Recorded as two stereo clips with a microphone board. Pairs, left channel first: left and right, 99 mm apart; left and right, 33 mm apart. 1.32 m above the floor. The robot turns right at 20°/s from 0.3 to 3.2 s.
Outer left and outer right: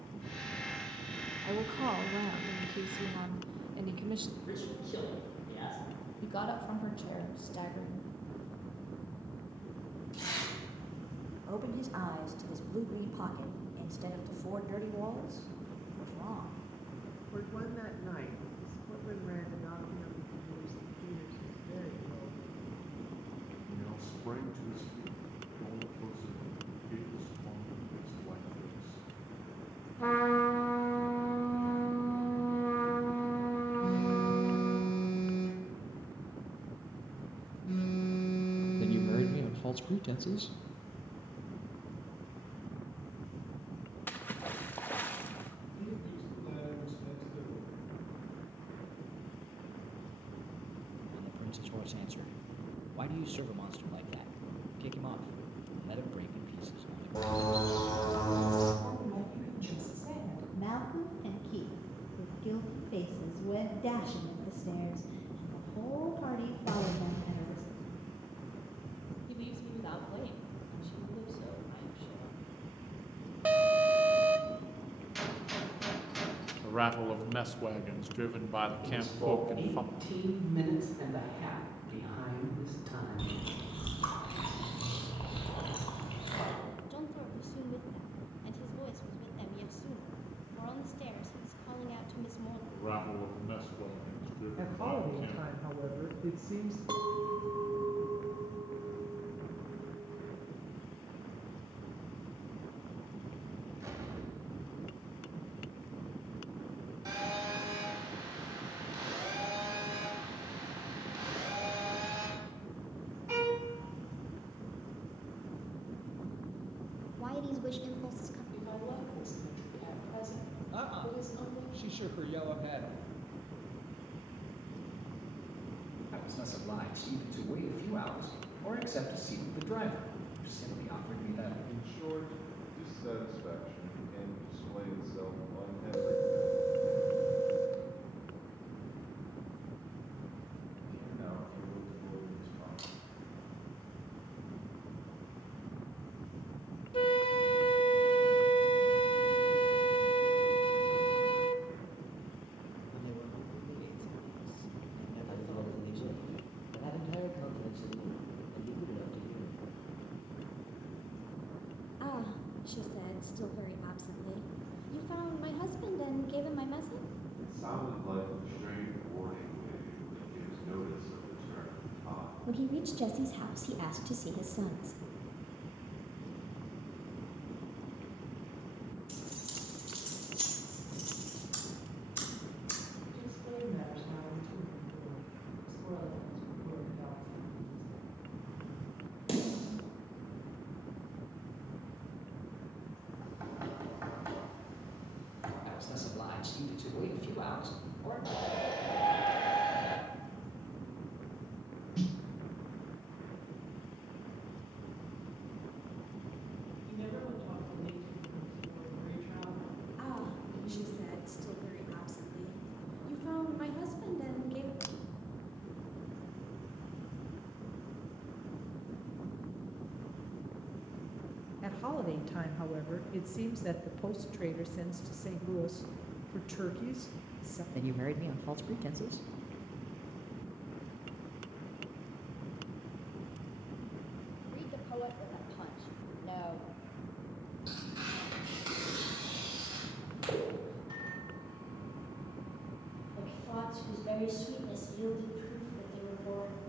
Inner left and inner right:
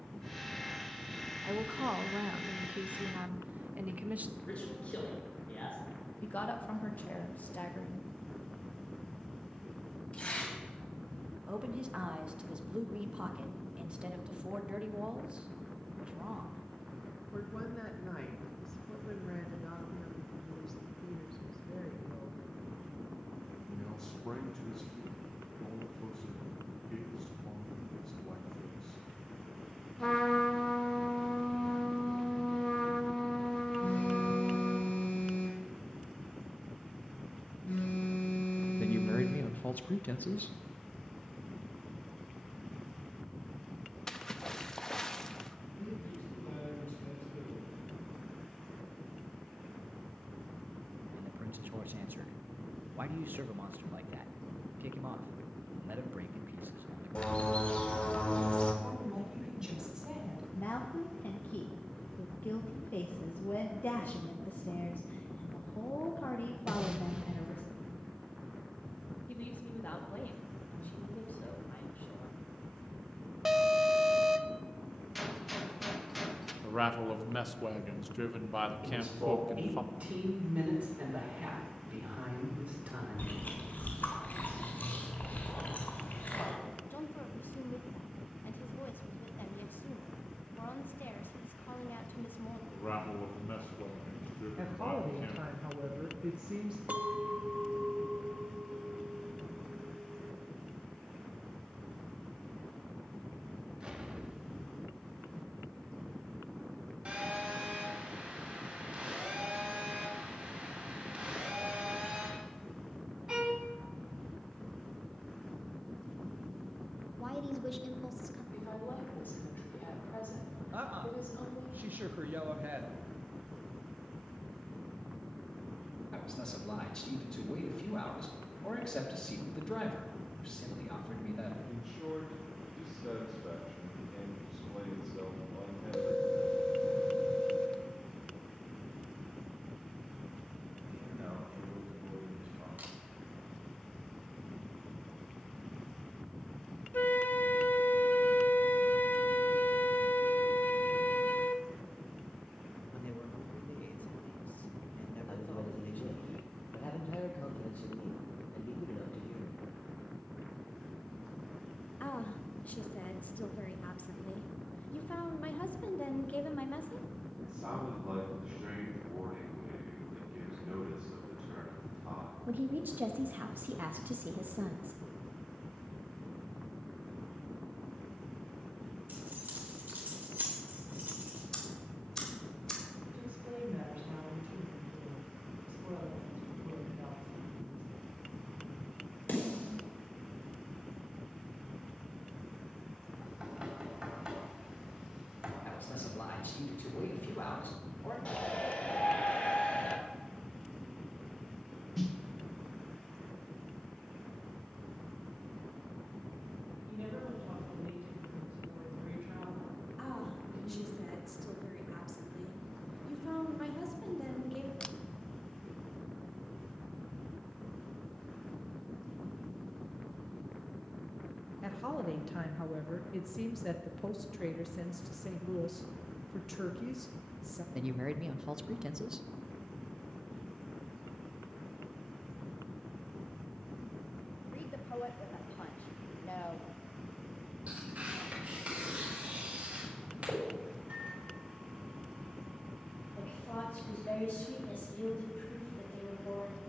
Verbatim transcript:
I will call around in case you have any commissions. Ritual killing, yes? He got up from her chair, staggering. Opened his eyes to this blue-green pocket instead of the four dirty walls. What's wrong? Port one that night, as Portman read the document on the computer, Saint Peter's was very lonely. He now sprang to his feet, going closer, gazed upon its white face. Then you married me on false pretenses? Why do you serve a monster like that? Take him off. Let him break in pieces. Like you just said. Malcolm and Keith, with guilty faces, went dashing up the stairs, and the whole party followed them at a whistle. He leaves me without blame. Wish he would live so, I am sure. The rattle of mess wagons driven by the camp folk and fun. eighteen minutes and a half behind his time. John Burke was soon with them, and his voice was with them yet sooner, for on the stairs he was calling out to Miss Morgan. The rattle of mess wagons driven by the camp. At holiday time, however, it seems... Why are these wish impulses coming? If I like this country at present, uh-uh. It is only... She shook her yellow head. I was thus obliged either to wait a few hours or accept a seat with the driver, who simply offered me the... In short, dissatisfaction began to display itself unhindered. We have now on our way to boarding this car. When they were hungry, they ate some cakes, and never thought of any wish, but had entire confidence in me, and be good enough to hear it. Ah, she said, still very absently. You found my husband and gave him my message? It sounded like the strange warning wave that gives notice of the turn of the tide. When he reached Jesse's house, he asked to see his sons. To explain matters now, we turn to the door. The spoiled ones were broken off to the east. I was thus obliged either to wait a few hours or... He never went off the waiting rooms for Marie Trauma. Ah, she said, still very absently. You found my husband and gave him... At holiday time, however, it seems that the post trader sends to Saint Louis for turkeys. So then you married me on false pretenses? Read the poet with a punch. No. Like thoughts whose very sweetness yielded proof that they were born.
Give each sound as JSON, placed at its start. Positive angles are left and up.
{"t": 1.4, "sound": "a woman speaking", "azimuth_deg": -135, "distance_m": 0.7}
{"t": 4.5, "sound": "a man speaking", "side_deg": 45, "distance_m": 7.0}
{"t": 6.2, "sound": "a woman speaking", "side_deg": 55, "distance_m": 1.5}
{"t": 10.1, "sound": "tearing paper", "side_deg": 40, "distance_m": 4.5}
{"t": 11.5, "sound": "a woman speaking", "side_deg": -35, "distance_m": 1.4}
{"t": 17.3, "sound": "a woman speaking", "side_deg": 15, "distance_m": 1.0}
{"t": 23.7, "sound": "a man speaking", "side_deg": 5, "distance_m": 1.5}
{"t": 30.0, "sound": "a trumpet", "side_deg": 20, "distance_m": 1.7}
{"t": 33.8, "sound": "a phone buzzing", "side_deg": 60, "distance_m": 5.5}
{"t": 38.8, "sound": "a man speaking", "side_deg": 65, "distance_m": 0.8}
{"t": 44.1, "sound": "a splash", "side_deg": 20, "distance_m": 0.7}
{"t": 45.7, "sound": "a man speaking", "side_deg": 85, "distance_m": 6.5}
{"t": 51.1, "sound": "a man speaking", "side_deg": -85, "distance_m": 0.6}
{"t": 57.1, "sound": "a bird", "side_deg": 40, "distance_m": 2.0}
{"t": 58.8, "sound": "a woman speaking", "side_deg": -20, "distance_m": 4.0}
{"t": 60.5, "sound": "a woman speaking", "side_deg": 80, "distance_m": 1.1}
{"t": 66.7, "sound": "an explosion", "side_deg": -30, "distance_m": 1.0}
{"t": 69.3, "sound": "a woman speaking", "side_deg": 65, "distance_m": 1.9}
{"t": 73.5, "sound": "an alarm", "side_deg": -15, "distance_m": 0.6}
{"t": 75.2, "sound": "a gunshot", "side_deg": 0, "distance_m": 1.2}
{"t": 76.6, "sound": "a man speaking", "side_deg": 0, "distance_m": 0.9}
{"t": 78.8, "sound": "a man speaking", "side_deg": -50, "distance_m": 5.5}
{"t": 83.2, "sound": "chewing", "side_deg": 65, "distance_m": 3.5}
{"t": 86.9, "sound": "a woman speaking", "side_deg": 80, "distance_m": 1.0}
{"t": 92.7, "sound": "a man speaking", "side_deg": 70, "distance_m": 1.6}
{"t": 94.6, "sound": "a woman speaking", "side_deg": -40, "distance_m": 1.2}
{"t": 96.9, "sound": "a clink", "side_deg": -50, "distance_m": 1.0}
{"t": 103.8, "sound": "an explosion", "side_deg": -30, "distance_m": 1.4}
{"t": 107.0, "sound": "a phone buzzing", "side_deg": -40, "distance_m": 5.0}
{"t": 113.3, "sound": "a violin", "side_deg": -30, "distance_m": 4.0}
{"t": 117.2, "sound": "a woman speaking", "side_deg": -5, "distance_m": 0.8}
{"t": 118.5, "sound": "a woman speaking", "side_deg": 75, "distance_m": 5.0}
{"t": 120.7, "sound": "a woman speaking", "side_deg": -70, "distance_m": 1.3}
{"t": 126.1, "sound": "a man speaking", "side_deg": 20, "distance_m": 2.0}
{"t": 131.7, "sound": "a man speaking", "side_deg": 5, "distance_m": 2.5}
{"t": 135.9, "sound": "a phone ringing", "side_deg": 25, "distance_m": 1.1}
{"t": 140.8, "sound": "a man speaking", "side_deg": -45, "distance_m": 5.5}
{"t": 142.8, "sound": "a camera shutter", "side_deg": -80, "distance_m": 2.5}
{"t": 146.9, "sound": "a flute", "side_deg": 60, "distance_m": 0.5}
{"t": 152.9, "sound": "a man speaking", "side_deg": 55, "distance_m": 1.5}
{"t": 155.3, "sound": "a man speaking", "side_deg": 70, "distance_m": 1.2}
{"t": 162.0, "sound": "a woman speaking", "side_deg": 50, "distance_m": 1.1}
{"t": 167.4, "sound": "a man speaking", "side_deg": -30, "distance_m": 4.0}
{"t": 172.5, "sound": "a woman speaking", "side_deg": -80, "distance_m": 1.2}
{"t": 179.1, "sound": "keys jangling", "side_deg": -70, "distance_m": 3.0}
{"t": 181.5, "sound": "ticking", "side_deg": 25, "distance_m": 4.0}
{"t": 183.1, "sound": "a woman speaking", "side_deg": -60, "distance_m": 5.0}
{"t": 189.3, "sound": "a snare drum", "side_deg": 80, "distance_m": 4.0}
{"t": 193.2, "sound": "knocking", "side_deg": -30, "distance_m": 4.0}
{"t": 195.7, "sound": "a man speaking", "side_deg": 80, "distance_m": 4.0}
{"t": 198.2, "sound": "a shout", "side_deg": 50, "distance_m": 4.0}
{"t": 202.0, "sound": "a snare drum", "side_deg": 0, "distance_m": 2.0}
{"t": 206.8, "sound": "a woman speaking", "side_deg": -85, "distance_m": 6.0}
{"t": 210.0, "sound": "a woman speaking", "side_deg": 5, "distance_m": 3.0}
{"t": 214.8, "sound": "a camera shutter", "side_deg": 25, "distance_m": 0.5}
{"t": 221.6, "sound": "a woman speaking", "side_deg": 5, "distance_m": 0.9}
{"t": 227.7, "sound": "a man speaking", "side_deg": -20, "distance_m": 0.8}
{"t": 234.5, "sound": "a woman speaking", "side_deg": 60, "distance_m": 0.6}
{"t": 237.7, "sound": "tearing paper", "side_deg": -50, "distance_m": 6.5}
{"t": 240.9, "sound": "a microwave", "side_deg": -50, "distance_m": 4.5}
{"t": 243.2, "sound": "a woman speaking", "side_deg": 70, "distance_m": 4.5}